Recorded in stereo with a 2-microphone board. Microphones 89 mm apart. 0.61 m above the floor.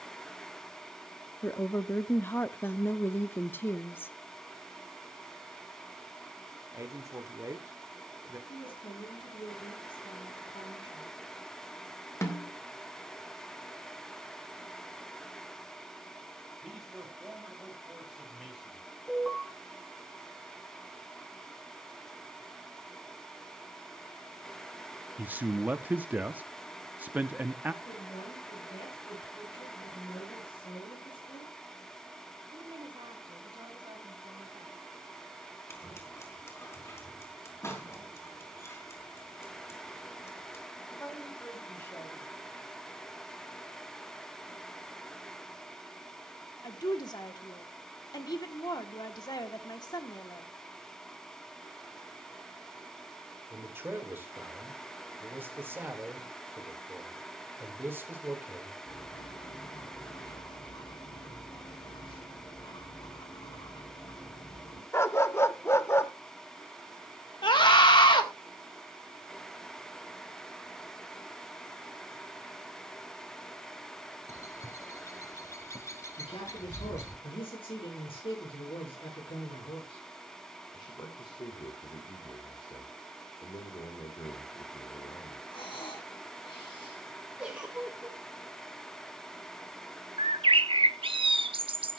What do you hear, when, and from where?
1.4 s a woman speaking: 25° left (ahead or behind), 0.7 m
6.7 s a man speaking: 35° right (ahead or behind), 1.4 m
8.5 s a woman speaking: 75° left (ahead or behind), 5.5 m
12.2 s a snare drum: 35° left (ahead or behind), 2 m
16.6 s a man speaking: 5° right (ahead or behind), 3.5 m
19.1 s an alarm: centre (ahead or behind), 4 m
25.2 s a man speaking: 20° right (ahead or behind), 0.5 m
27.8 s a woman speaking: 80° left, 8 m
32.5 s a woman speaking: 65° right (ahead or behind), 4 m
35.7 s scissors: 30° left (ahead or behind), 4 m
40.9 s a woman speaking: 25° left (ahead or behind), 4 m
46.6 s a woman speaking: 50° left (ahead or behind), 1.5 m
53.5 s a man speaking: 25° right (ahead or behind), 2.5 m
58.9 s writing: 70° left (ahead or behind), 5 m
64.9 s a dog barking: 30° left (ahead or behind), 0.6 m
67.4 s a scream: 65° left (ahead or behind), 2.5 m
74.3 s a bird: 35° left (ahead or behind), 0.7 m
76.2 s a man speaking: 80° left, 7 m
80.7 s a man speaking: 55° left (ahead or behind), 2 m
85.5 s breathing: 70° left (ahead or behind), 5 m
87.4 s a giggle: 10° right (ahead or behind), 4.5 m
90.2 s a bird: 80° right, 0.6 m